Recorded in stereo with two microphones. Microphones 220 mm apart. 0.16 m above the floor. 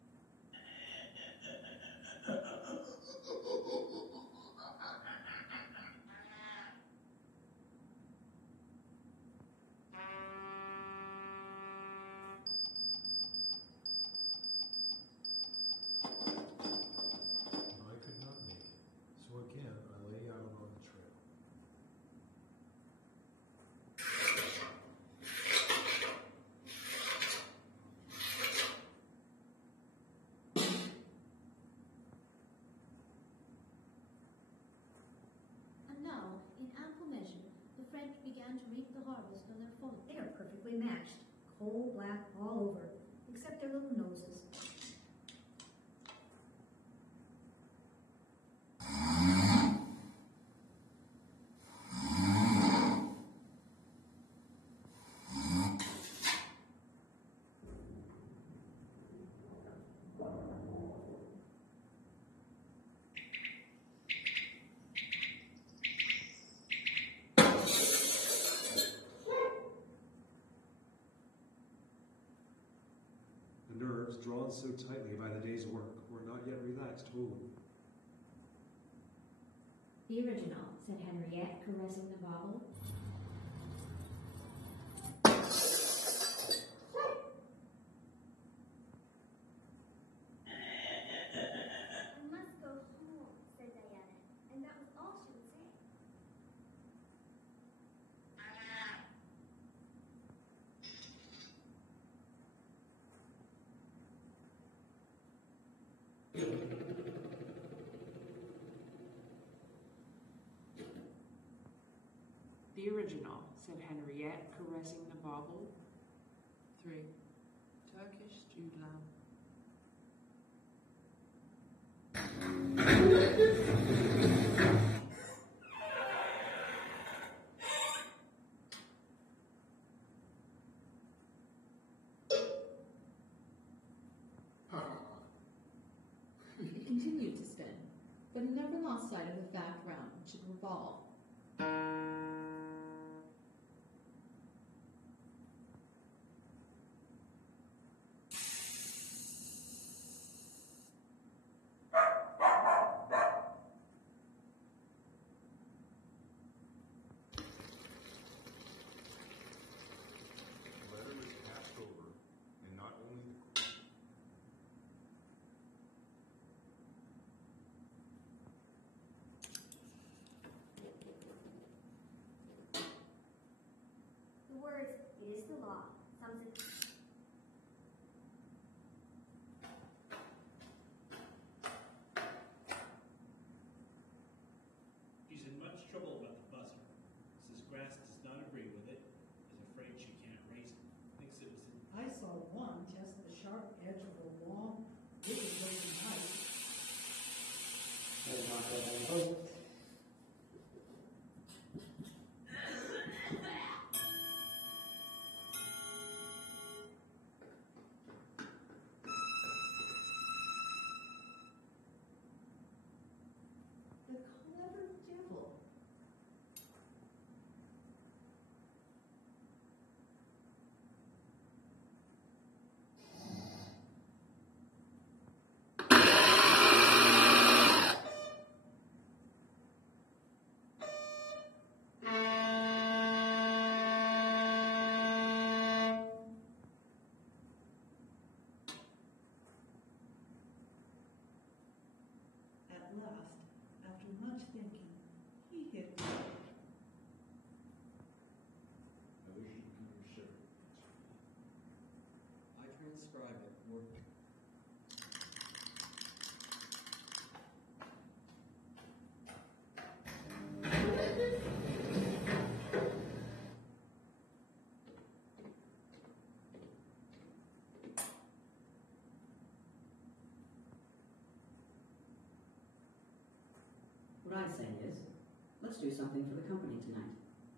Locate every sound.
0.5 s laughter: 25° left (ahead or behind), 1.4 m
6.1 s a cat meowing: 65° left (ahead or behind), 2 m
9.9 s a trumpet: 40° left (ahead or behind), 0.9 m
12.5 s an alarm clock: 25° left (ahead or behind), 0.8 m
17.7 s a man speaking: 20° right (ahead or behind), 1.3 m
24.0 s scissors: 45° left (ahead or behind), 2 m
30.6 s a snare drum: 30° left (ahead or behind), 1.5 m
35.9 s a woman speaking: 20° left (ahead or behind), 1.7 m
40.1 s a woman speaking: 5° left (ahead or behind), 1.9 m
44.5 s crushing: 20° right (ahead or behind), 1.3 m
48.8 s snoring: 20° right (ahead or behind), 1.4 m
55.8 s chewing: 25° left (ahead or behind), 4.5 m
57.6 s a splash: 55° left (ahead or behind), 3 m
63.2 s a bird: 35° left (ahead or behind), 1.2 m
67.4 s breaking glass: 25° left (ahead or behind), 1.8 m
73.7 s a man speaking: 20° left (ahead or behind), 1.3 m
80.1 s a woman speaking: 55° left (ahead or behind), 2 m
82.7 s keys jangling: 20° right (ahead or behind), 0.7 m
85.2 s breaking glass: 15° right (ahead or behind), 0.9 m
90.5 s laughter: 15° right (ahead or behind), 3.5 m
92.1 s a woman speaking: 10° right (ahead or behind), 3 m
98.4 s a cat meowing: 55° left (ahead or behind), 1.1 m
100.8 s a squeak: 65° left (ahead or behind), 1.2 m
106.3 s cutlery clinking: 55° left (ahead or behind), 1.7 m
112.8 s a woman speaking: 5° left (ahead or behind), 1.0 m
116.7 s a woman speaking: 10° left (ahead or behind), 1.3 m
122.1 s a sliding door: 5° left (ahead or behind), 0.7 m
125.1 s a squeak: 45° left (ahead or behind), 3.5 m
128.7 s a snare drum: 70° left (ahead or behind), 1.5 m
132.3 s a cowbell: 20° right (ahead or behind), 1.7 m
134.7 s laughter: 20° left (ahead or behind), 1.6 m
136.8 s a woman speaking: 25° right (ahead or behind), 2.5 m
141.6 s a guitar: 45° left (ahead or behind), 0.8 m
148.3 s a hiss: 45° left (ahead or behind), 0.7 m
151.9 s a dog barking: 20° left (ahead or behind), 4.5 m
157.3 s boiling: 20° right (ahead or behind), 0.7 m
160.8 s a man speaking: 20° right (ahead or behind), 1.0 m
163.6 s dishes clattering: 20° right (ahead or behind), 1.1 m
169.4 s writing: 45° left (ahead or behind), 0.7 m
172.7 s a snare drum: 15° left (ahead or behind), 4 m
174.5 s a woman speaking: 20° left (ahead or behind), 1.5 m
176.6 s a camera shutter: 60° right (ahead or behind), 0.7 m
179.6 s footsteps: 45° left (ahead or behind), 3.5 m; by 182.9 s 40° left (ahead or behind), 2 m
185.3 s a man speaking: 35° left (ahead or behind), 1.8 m
191.9 s a woman speaking: 40° left (ahead or behind), 3 m
195.2 s frying: 20° left (ahead or behind), 1.9 m
198.2 s writing: 5° right (ahead or behind), 4.5 m
202.5 s a cough: 10° right (ahead or behind), 3.5 m
203.9 s a bell: 55° left (ahead or behind), 2 m
207.4 s running footsteps: 30° left (ahead or behind), 4.5 m; by 210.0 s 10° right (ahead or behind), 6.5 m
209.1 s a violin: 45° left (ahead or behind), 0.7 m
214.1 s a woman speaking: 55° left (ahead or behind), 2.5 m
216.6 s cutlery clinking: 35° left (ahead or behind), 1.5 m
223.0 s snoring: 20° left (ahead or behind), 4.5 m
225.8 s a blender: 5° right (ahead or behind), 0.5 m
228.0 s a doorbell: 25° left (ahead or behind), 1.8 m
232.0 s a violin: 55° left (ahead or behind), 0.6 m
238.7 s a snare drum: 20° left (ahead or behind), 1.0 m
242.7 s a woman speaking: 40° left (ahead or behind), 1.8 m
246.0 s a gunshot: 5° right (ahead or behind), 1.8 m
249.2 s a man speaking: 50° left (ahead or behind), 2.5 m
252.5 s a man speaking: 40° left (ahead or behind), 1.3 m
253.9 s ticking: 35° right (ahead or behind), 0.8 m
257.3 s footsteps: 5° right (ahead or behind), 1.5 m; by 259.9 s 45° left (ahead or behind), 4 m
260.1 s a sliding door: 5° left (ahead or behind), 1.5 m
264.9 s footsteps: 25° right (ahead or behind), 2.0 m; by 267.9 s centre (ahead or behind), 3.5 m
268.0 s a pop: 20° right (ahead or behind), 1.8 m
274.2 s a man speaking: 60° left (ahead or behind), 4 m